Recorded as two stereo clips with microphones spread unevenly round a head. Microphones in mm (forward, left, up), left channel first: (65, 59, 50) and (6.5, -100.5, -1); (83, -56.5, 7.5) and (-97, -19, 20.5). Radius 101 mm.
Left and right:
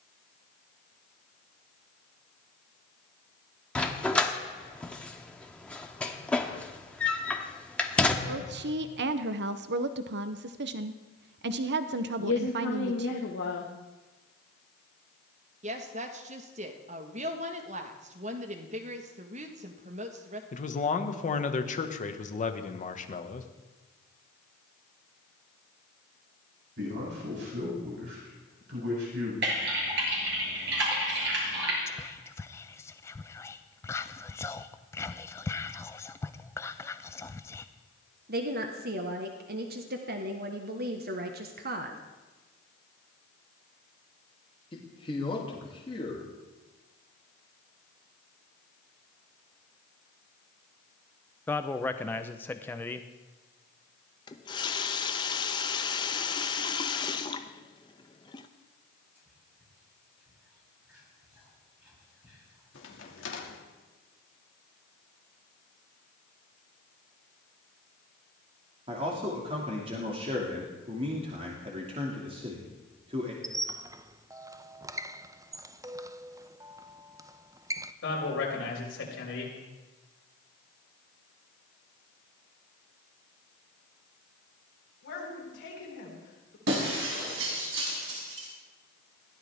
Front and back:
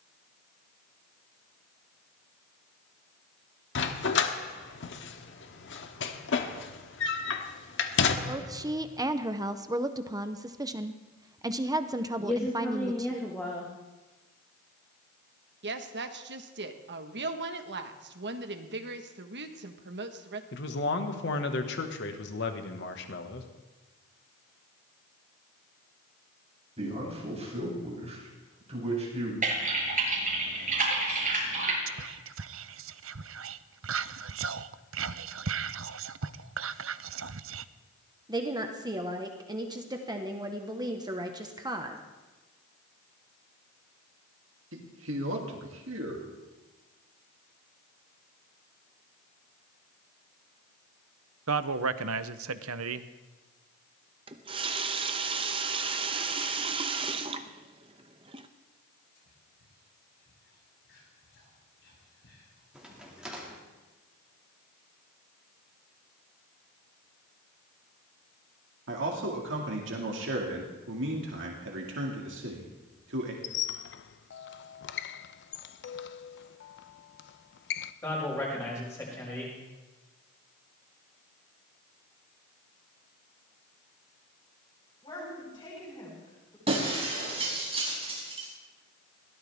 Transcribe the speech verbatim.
Both she and her house were looked upon with suspicion, and she had some trouble in Jest finding the money two. niezła. It was long before another church rate was levied in Marshmallows. The unfulfilled wish to which Hugh They do not see alike, and each is defending what he believes a righteous cause. he, he ought to be here. God will recognize it, said Kennedy. I also accompanied General Sheridan, who meantime had returned to the city, to a God will recognize it, said Kennedy.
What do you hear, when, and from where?
3.8 s a dog barking: straight ahead, 1.3 m
8.3 s a woman speaking: 120° right, 0.8 m
12.2 s a woman speaking: 70° left, 1.8 m
15.6 s a woman speaking: 165° right, 1.5 m
20.5 s a man speaking: 20° left, 1.7 m
26.8 s a man speaking: 135° right, 9.5 m
29.4 s typing on a keyboard: 145° right, 6 m
31.9 s whispering: 145° left, 0.6 m
38.3 s a woman speaking: 125° right, 1.4 m
44.7 s a man speaking: 140° left, 3 m
51.5 s a man speaking: 150° left, 0.8 m
54.3 s a running tap: 115° left, 0.7 m
59.1 s whispering: 30° right, 9 m
62.7 s a crack: 85° left, 2.5 m
68.9 s a man speaking: 175° right, 2.5 m
73.4 s a squeak: 30° right, 0.7 m
78.0 s a man speaking: 65° left, 6.5 m
85.0 s a woman speaking: 55° left, 9 m
86.7 s breaking glass: 135° right, 7 m